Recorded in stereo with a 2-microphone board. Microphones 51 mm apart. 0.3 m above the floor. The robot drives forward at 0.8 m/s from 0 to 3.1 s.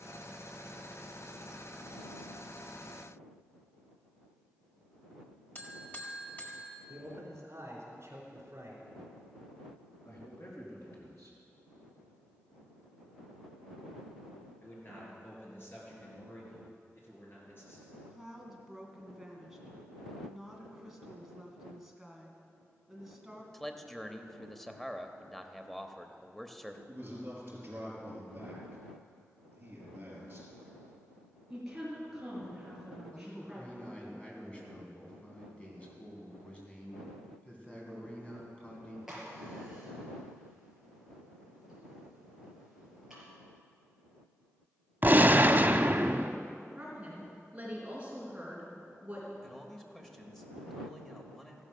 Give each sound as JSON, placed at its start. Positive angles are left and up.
{"t": 5.5, "sound": "a buzzer", "side_deg": 35, "distance_m": 1.6}
{"t": 6.9, "sound": "a man speaking", "side_deg": -55, "distance_m": 4.0}
{"t": 10.1, "sound": "a man speaking", "side_deg": 75, "distance_m": 4.5}
{"t": 14.6, "sound": "a man speaking", "side_deg": 45, "distance_m": 4.5}
{"t": 18.0, "sound": "a woman speaking", "side_deg": 0, "distance_m": 2.5}
{"t": 23.5, "sound": "a man speaking", "side_deg": 5, "distance_m": 0.9}
{"t": 26.9, "sound": "a man speaking", "side_deg": -35, "distance_m": 5.0}
{"t": 31.5, "sound": "a woman speaking", "side_deg": -5, "distance_m": 5.0}
{"t": 33.1, "sound": "a man speaking", "side_deg": 25, "distance_m": 3.0}
{"t": 39.1, "sound": "a crack", "side_deg": -5, "distance_m": 5.0}
{"t": 45.0, "sound": "a gunshot", "side_deg": -40, "distance_m": 0.6}
{"t": 46.8, "sound": "a woman speaking", "side_deg": -25, "distance_m": 4.0}
{"t": 49.4, "sound": "a man speaking", "side_deg": 5, "distance_m": 1.5}